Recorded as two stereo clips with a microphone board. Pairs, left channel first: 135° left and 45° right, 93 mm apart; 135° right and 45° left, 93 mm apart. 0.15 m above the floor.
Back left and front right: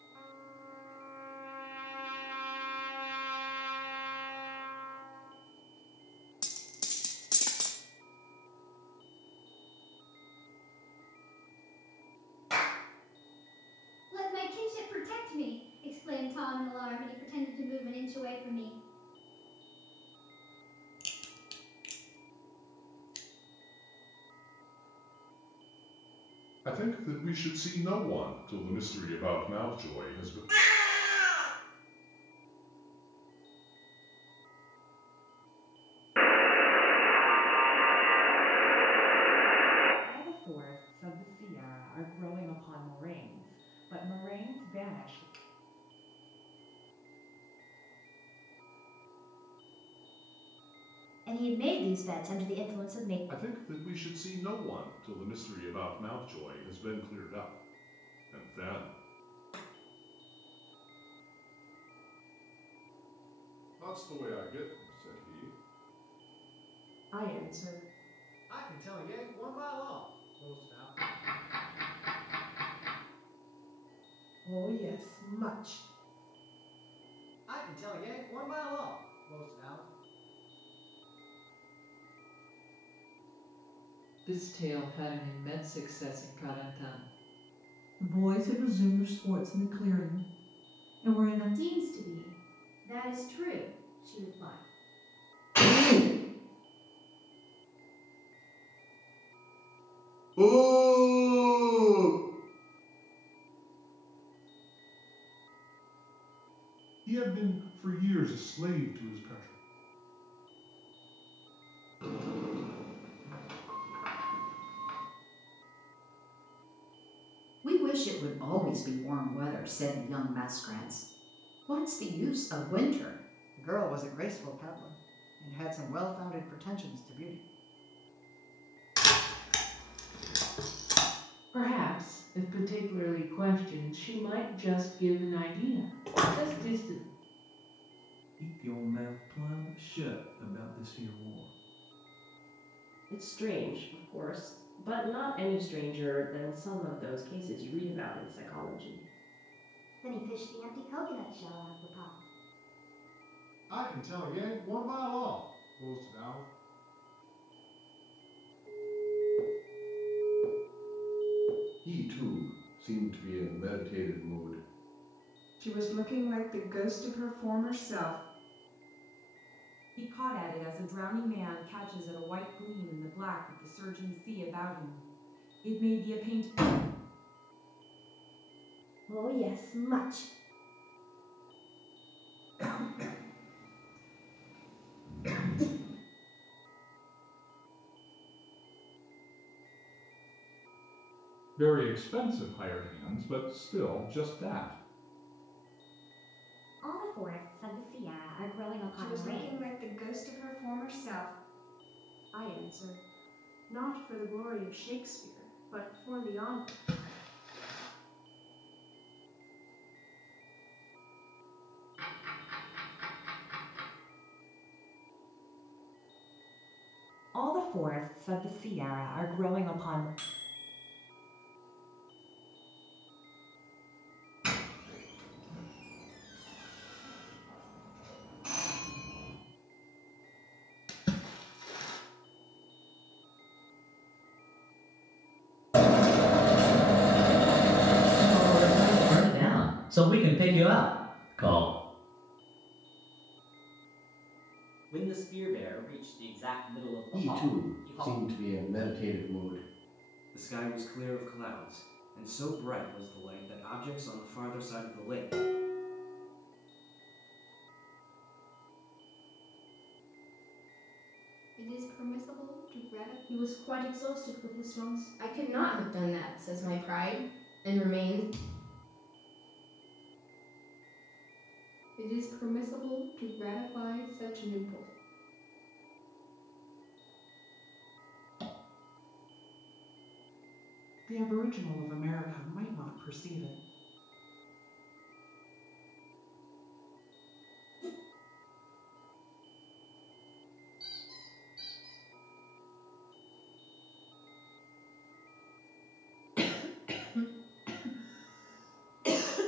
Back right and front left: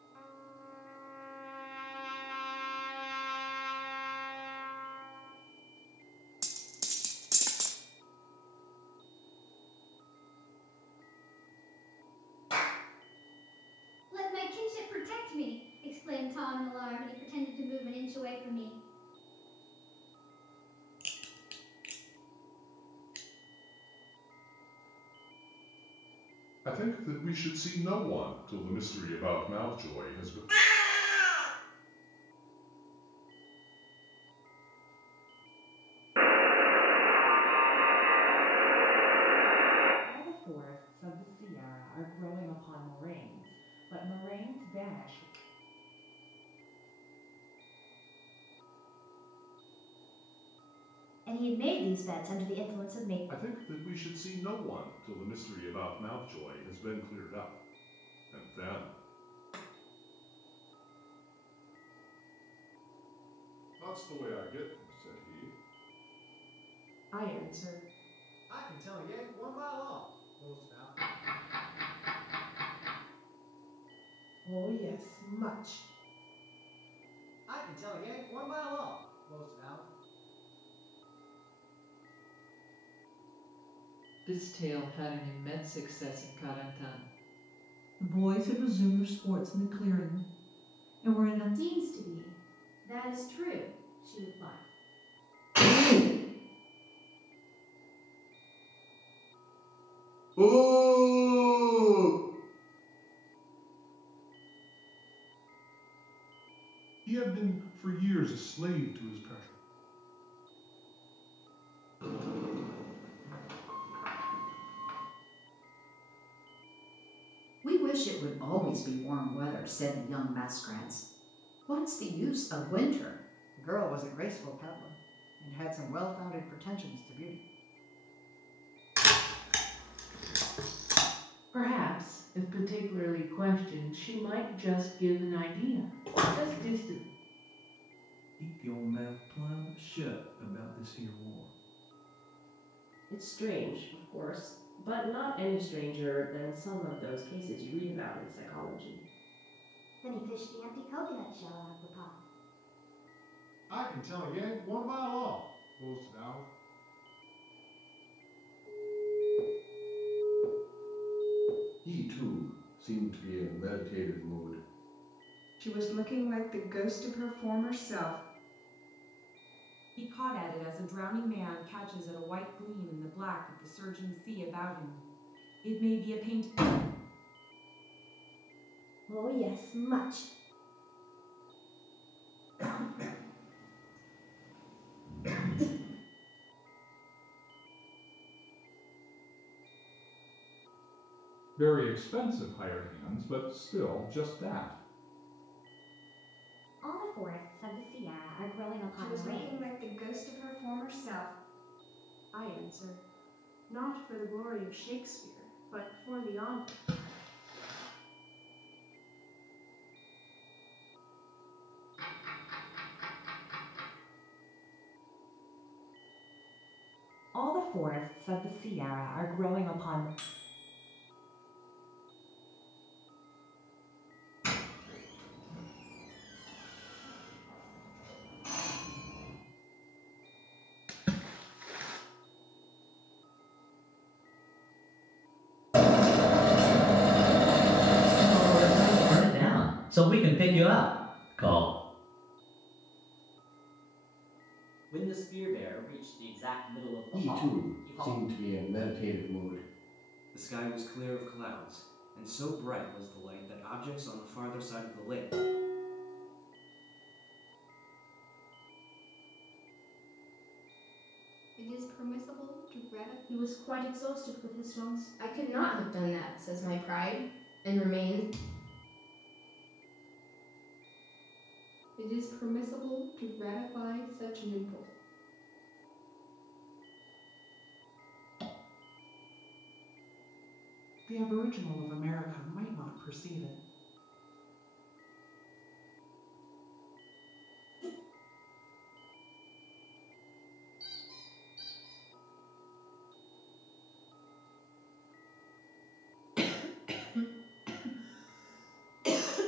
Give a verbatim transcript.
Let my kinship protect me, exclaimed Tom in alarm, and he pretended to move an inch away from me. I think that we should see no one till the mystery about Mountjoy has been... All the forests of the Sierra are growing upon moraines, but moraines vanish. And he had made these bets under the influence of nature. I think that we should see no one till the mystery about Mountjoy has been cleared up. And then... That's the way I get them, said he. I answered, I can tell Yank one mile off, close enough. Oh yes, much. I can tell Yank one mile off, close enough. This tale had an immense success in Carentan. The boys had resumed their sports in the clearing, and were in a... Seems to be. That is true, she replied. Oh! He had been for years a slave to his passion. We wish it would always be warm weather, said the young muskrats. What's the use of winter? The girl was a graceful peddler, and had some well-founded pretensions to beauty. Perhaps, if particularly questioned, she might just give an idea, just distantly. Keep your mouth plumb shut about this here war. It's strange, of course, but not any stranger than some of those cases you read about in psychology. Then he fished the empty coconut shell out of the pot. I can tell Yank one mile off, close enough. He, too, seemed to be in a meditative mood. She was looking like the ghost of her former self. He caught at it as a drowning man catches at a white gleam in the black of the surging sea about him. It may be a paint... Oh yes, much. Very expensive hired hands, but still just that. All the forests of the Sierra are growing upon moraines. She was looking like the ghost of her former self. I answered, not for the glory of Shakespeare, but for the honor. All the forests of the Sierra are growing upon... Turn it down so we can pick you up. Call. When the spear bearer reached the exact middle of the he hall, too he too seemed to be in a meditative mood. The sky was clear of clouds, and so bright was the light that objects on the farther side of the lake It is permissible to gratify. He was quite exhausted with his songs. I could not have done that, says my pride, and remains. It is permissible to gratify such an impulse. The Aboriginal of America might not perceive it.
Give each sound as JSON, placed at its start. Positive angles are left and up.
{"t": 0.1, "sound": "a trumpet", "azimuth_deg": -45, "distance_m": 0.5}
{"t": 6.4, "sound": "a dropped coin", "azimuth_deg": 95, "distance_m": 0.5}
{"t": 12.5, "sound": "a clap", "azimuth_deg": -135, "distance_m": 2.5}
{"t": 14.1, "sound": "a woman speaking", "azimuth_deg": 105, "distance_m": 1.8}
{"t": 21.0, "sound": "a crack", "azimuth_deg": 115, "distance_m": 0.5}
{"t": 26.6, "sound": "a man speaking", "azimuth_deg": 180, "distance_m": 1.7}
{"t": 30.5, "sound": "a baby crying", "azimuth_deg": -65, "distance_m": 1.2}
{"t": 36.2, "sound": "a buzzer", "azimuth_deg": 60, "distance_m": 0.6}
{"t": 40.0, "sound": "a woman speaking", "azimuth_deg": -140, "distance_m": 1.6}
{"t": 45.3, "sound": "a finger snap", "azimuth_deg": 55, "distance_m": 1.7}
{"t": 51.3, "sound": "a woman speaking", "azimuth_deg": -110, "distance_m": 1.0}
{"t": 53.3, "sound": "a man speaking", "azimuth_deg": -115, "distance_m": 1.5}
{"t": 59.5, "sound": "chopping", "azimuth_deg": 130, "distance_m": 1.6}
{"t": 63.8, "sound": "a man speaking", "azimuth_deg": -95, "distance_m": 1.8}
{"t": 67.1, "sound": "a woman speaking", "azimuth_deg": -70, "distance_m": 1.3}
{"t": 68.5, "sound": "a man speaking", "azimuth_deg": 75, "distance_m": 1.4}
{"t": 71.0, "sound": "ticking", "azimuth_deg": 180, "distance_m": 0.9}
{"t": 74.5, "sound": "a woman speaking", "azimuth_deg": -120, "distance_m": 2.0}
{"t": 77.5, "sound": "a man speaking", "azimuth_deg": 75, "distance_m": 1.2}
{"t": 84.3, "sound": "a woman speaking", "azimuth_deg": 160, "distance_m": 1.8}
{"t": 88.0, "sound": "a woman speaking", "azimuth_deg": -35, "distance_m": 1.3}
{"t": 91.5, "sound": "a woman speaking", "azimuth_deg": -5, "distance_m": 1.8}
{"t": 95.5, "sound": "a drill", "azimuth_deg": 95, "distance_m": 1.8}
{"t": 100.4, "sound": "a shout", "azimuth_deg": -145, "distance_m": 1.2}
{"t": 107.1, "sound": "a man speaking", "azimuth_deg": -45, "distance_m": 1.4}
{"t": 112.0, "sound": "a sliding door", "azimuth_deg": 20, "distance_m": 0.8}
{"t": 117.6, "sound": "a woman speaking", "azimuth_deg": -90, "distance_m": 1.7}
{"t": 123.6, "sound": "a man speaking", "azimuth_deg": -160, "distance_m": 1.1}
{"t": 129.0, "sound": "a camera shutter", "azimuth_deg": 105, "distance_m": 0.6}
{"t": 131.5, "sound": "a woman speaking", "azimuth_deg": 105, "distance_m": 1.9}
{"t": 136.1, "sound": "a splash", "azimuth_deg": -135, "distance_m": 1.2}
{"t": 138.4, "sound": "a man speaking", "azimuth_deg": -20, "distance_m": 1.6}
{"t": 143.1, "sound": "a woman speaking", "azimuth_deg": -150, "distance_m": 2.0}
{"t": 150.0, "sound": "a woman speaking", "azimuth_deg": -165, "distance_m": 1.1}
{"t": 153.7, "sound": "a man speaking", "azimuth_deg": -20, "distance_m": 2.0}
{"t": 158.7, "sound": "an alarm", "azimuth_deg": 25, "distance_m": 1.6}
{"t": 161.8, "sound": "a man speaking", "azimuth_deg": -100, "distance_m": 1.5}
{"t": 165.6, "sound": "a woman speaking", "azimuth_deg": -45, "distance_m": 2.0}
{"t": 170.0, "sound": "a woman speaking", "azimuth_deg": -30, "distance_m": 1.1}
{"t": 176.6, "sound": "a door slam", "azimuth_deg": -175, "distance_m": 1.9}
{"t": 179.1, "sound": "a woman speaking", "azimuth_deg": 175, "distance_m": 1.8}
{"t": 182.6, "sound": "a cough", "azimuth_deg": 40, "distance_m": 1.6}
{"t": 185.6, "sound": "a whoosh", "azimuth_deg": 95, "distance_m": 0.8}
{"t": 191.6, "sound": "a man speaking", "azimuth_deg": -140, "distance_m": 1.3}
{"t": 196.8, "sound": "a woman speaking", "azimuth_deg": -170, "distance_m": 1.6}
{"t": 199.0, "sound": "a woman speaking", "azimuth_deg": 65, "distance_m": 1.8}
{"t": 202.3, "sound": "a woman speaking", "azimuth_deg": 0, "distance_m": 1.2}
{"t": 206.7, "sound": "a splash", "azimuth_deg": 60, "distance_m": 1.1}
{"t": 212.0, "sound": "ticking", "azimuth_deg": -105, "distance_m": 1.0}
{"t": 217.3, "sound": "a woman speaking", "azimuth_deg": -145, "distance_m": 1.0}
{"t": 220.2, "sound": "a microwave", "azimuth_deg": -80, "distance_m": 0.9}
{"t": 224.4, "sound": "a doorbell", "azimuth_deg": -110, "distance_m": 1.9}
{"t": 230.9, "sound": "a splash", "azimuth_deg": 115, "distance_m": 0.6}
{"t": 235.7, "sound": "a drill", "azimuth_deg": 90, "distance_m": 2.0}
{"t": 238.2, "sound": "a man speaking", "azimuth_deg": -15, "distance_m": 1.8}
{"t": 244.9, "sound": "a man speaking", "azimuth_deg": -175, "distance_m": 1.9}
{"t": 247.1, "sound": "a man speaking", "azimuth_deg": -155, "distance_m": 1.8}
{"t": 250.3, "sound": "a man speaking", "azimuth_deg": 100, "distance_m": 1.3}
{"t": 255.3, "sound": "dishes clattering", "azimuth_deg": -135, "distance_m": 1.2}
{"t": 261.6, "sound": "a woman speaking", "azimuth_deg": 150, "distance_m": 1.1}
{"t": 263.3, "sound": "a woman speaking", "azimuth_deg": 165, "distance_m": 1.6}
{"t": 265.2, "sound": "a woman speaking", "azimuth_deg": -90, "distance_m": 1.9}
{"t": 268.3, "sound": "a thud", "azimuth_deg": 130, "distance_m": 1.6}
{"t": 272.0, "sound": "a woman speaking", "azimuth_deg": 100, "distance_m": 1.8}
{"t": 278.4, "sound": "tapping", "azimuth_deg": -55, "distance_m": 1.1}
{"t": 281.1, "sound": "a woman speaking", "azimuth_deg": -175, "distance_m": 1.4}
{"t": 287.8, "sound": "a whoosh", "azimuth_deg": 140, "distance_m": 1.7}
{"t": 290.8, "sound": "a squeak", "azimuth_deg": -30, "distance_m": 1.4}
{"t": 296.4, "sound": "a cough", "azimuth_deg": 110, "distance_m": 1.0}